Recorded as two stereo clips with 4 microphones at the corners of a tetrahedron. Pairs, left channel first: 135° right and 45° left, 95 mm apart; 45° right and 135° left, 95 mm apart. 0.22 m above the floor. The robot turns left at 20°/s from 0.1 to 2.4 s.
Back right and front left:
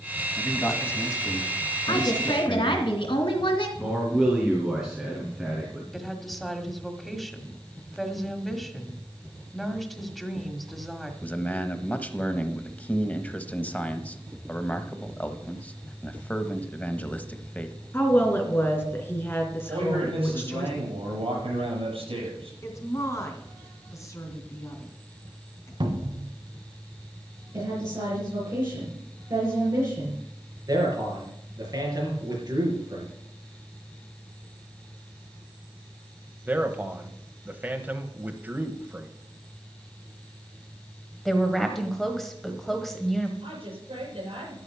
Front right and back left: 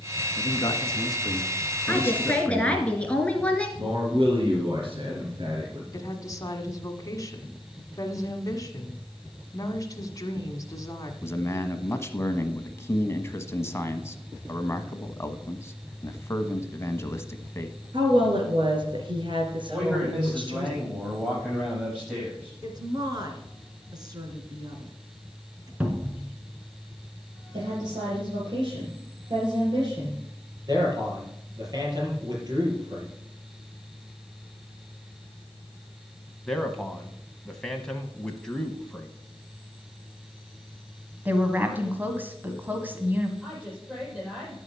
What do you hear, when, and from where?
0.4 s a man speaking: 70° right, 1.6 m; by 2.9 s 110° right, 1.6 m
1.9 s a woman speaking: 110° right, 2 m; by 3.7 s 120° right, 2 m
3.8 s a man speaking: 130° left, 3.5 m
5.9 s a woman speaking: 45° right, 1.4 m
11.2 s a man speaking: 75° right, 1.0 m
17.9 s a woman speaking: 160° left, 2.5 m
19.7 s a man speaking: 55° left, 7 m
22.6 s a woman speaking: 170° left, 2.5 m
25.8 s a cupboard door: 60° left, 1.7 m
27.5 s a woman speaking: 90° left, 5 m
30.7 s a man speaking: 90° left, 5.5 m
36.5 s a man speaking: 25° left, 1.1 m
41.2 s a woman speaking: 140° left, 1.3 m
43.4 s a woman speaking: 60° left, 7.5 m